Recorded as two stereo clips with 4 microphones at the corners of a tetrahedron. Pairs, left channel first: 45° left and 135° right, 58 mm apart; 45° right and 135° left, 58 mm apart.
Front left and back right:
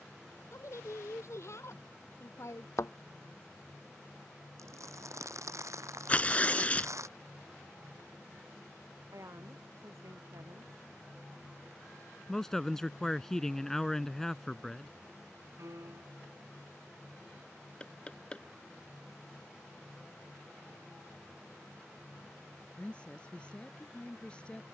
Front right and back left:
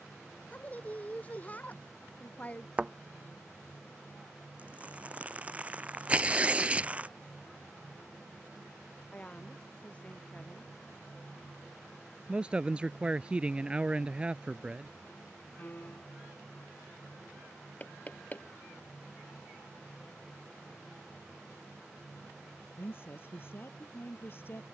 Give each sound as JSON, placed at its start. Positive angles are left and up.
{"t": 0.5, "sound": "a woman speaking", "azimuth_deg": 15}
{"t": 2.8, "sound": "a thud", "azimuth_deg": 65}
{"t": 4.6, "sound": "crumpling", "azimuth_deg": -160}
{"t": 6.1, "sound": "tearing paper", "azimuth_deg": 90}
{"t": 9.1, "sound": "a woman speaking", "azimuth_deg": -110}
{"t": 12.3, "sound": "a man speaking", "azimuth_deg": 110}
{"t": 15.6, "sound": "a piano", "azimuth_deg": -105}
{"t": 17.8, "sound": "knocking", "azimuth_deg": -10}
{"t": 22.8, "sound": "a woman speaking", "azimuth_deg": -20}